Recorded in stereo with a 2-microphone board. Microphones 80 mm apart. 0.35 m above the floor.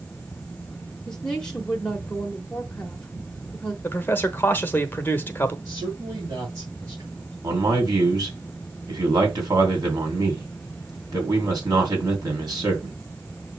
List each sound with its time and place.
1.1 s a woman speaking: 10° left (ahead or behind), 1.1 m
3.8 s a man speaking: 25° left (ahead or behind), 1.0 m
5.7 s a man speaking: 55° right (ahead or behind), 6 m
7.4 s a man speaking: 45° right (ahead or behind), 3 m